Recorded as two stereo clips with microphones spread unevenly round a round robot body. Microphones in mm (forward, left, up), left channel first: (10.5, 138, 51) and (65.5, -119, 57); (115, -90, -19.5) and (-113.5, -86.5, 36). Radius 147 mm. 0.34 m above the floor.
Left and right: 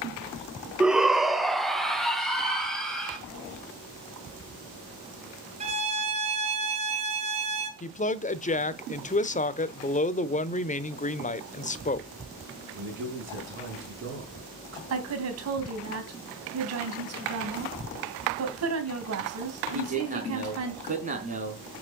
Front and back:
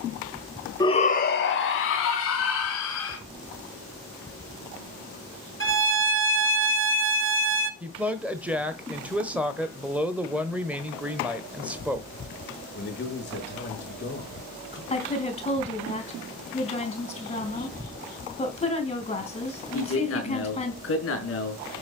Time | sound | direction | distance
0.8 | a shout | 10° left | 1.0 m
5.6 | a violin | 145° right | 1.1 m
7.8 | a woman speaking | 75° left | 0.9 m
12.7 | a man speaking | 35° right | 5 m
14.9 | a woman speaking | 55° right | 3.5 m
19.7 | a man speaking | 15° right | 4 m